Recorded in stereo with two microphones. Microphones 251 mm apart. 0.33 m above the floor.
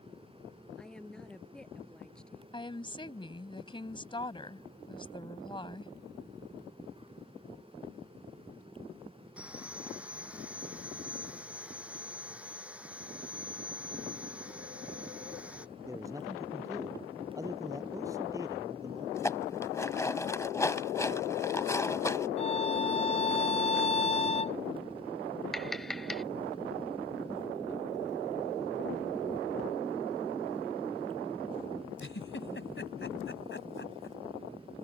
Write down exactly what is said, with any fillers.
I am not a bit obliged to you. I am Signy, the king's daughter, was the reply. There is nothing to conclude, other than that most data have been lost.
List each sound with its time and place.
0.8 s a woman speaking: 5° left (ahead or behind)
2.5 s a woman speaking: 20° left (ahead or behind)
9.4 s sawing: 5° right (ahead or behind)
15.9 s a man speaking: 15° right (ahead or behind)
19.2 s dishes clattering: 10° left (ahead or behind)
22.4 s a violin: 25° left (ahead or behind)
25.5 s tapping: centre (ahead or behind)
32.0 s a giggle: 50° left (ahead or behind)